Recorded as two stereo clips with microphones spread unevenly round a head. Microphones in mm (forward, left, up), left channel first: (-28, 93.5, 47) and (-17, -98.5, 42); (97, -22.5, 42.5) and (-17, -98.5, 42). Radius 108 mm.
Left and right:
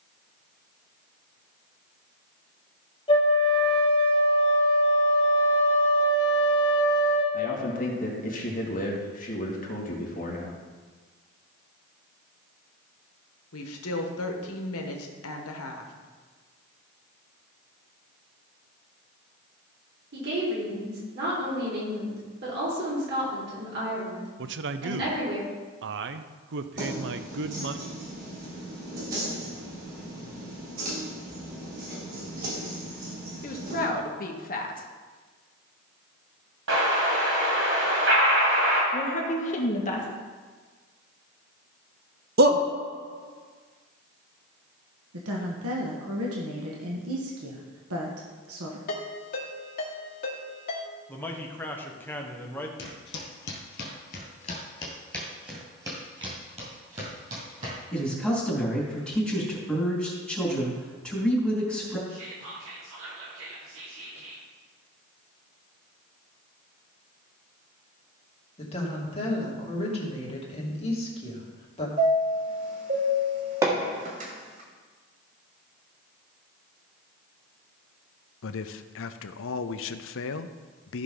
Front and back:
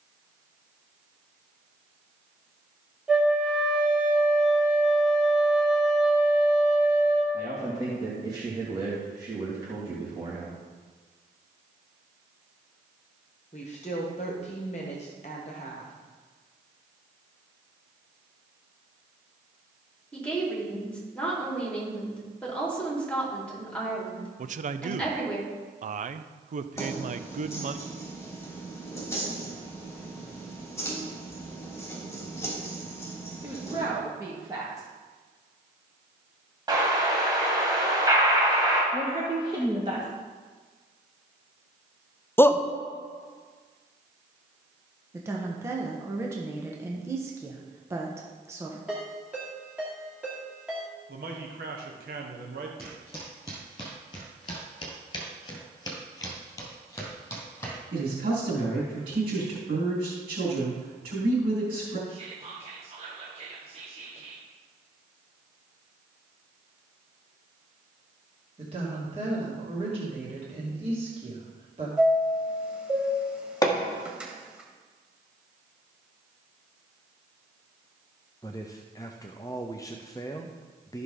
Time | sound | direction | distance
3.1 | a flute | 130° left | 1.1 m
7.3 | a man speaking | 140° left | 2.5 m
13.5 | a woman speaking | 95° left | 1.3 m
20.1 | a woman speaking | 50° right | 4.5 m
24.4 | a man speaking | 115° right | 0.6 m
26.8 | keys jangling | 35° right | 3 m
33.4 | a woman speaking | 140° left | 1.3 m
36.7 | an explosion | 90° right | 2.5 m
38.9 | a woman speaking | 145° left | 1.7 m
42.4 | a shout | 40° right | 0.9 m
45.1 | a woman speaking | 80° right | 1.3 m
48.9 | a ringtone | 130° left | 2 m
51.1 | a man speaking | 175° left | 1.6 m
52.8 | footsteps | 110° left | 3 m
57.9 | a man speaking | straight behind | 4.5 m
62.1 | whispering | 105° right | 1.8 m
68.6 | a woman speaking | 155° left | 3 m
72.0 | a chime | 70° right | 1.8 m
73.6 | hammering | 15° right | 1.4 m
78.4 | a man speaking | 110° left | 0.6 m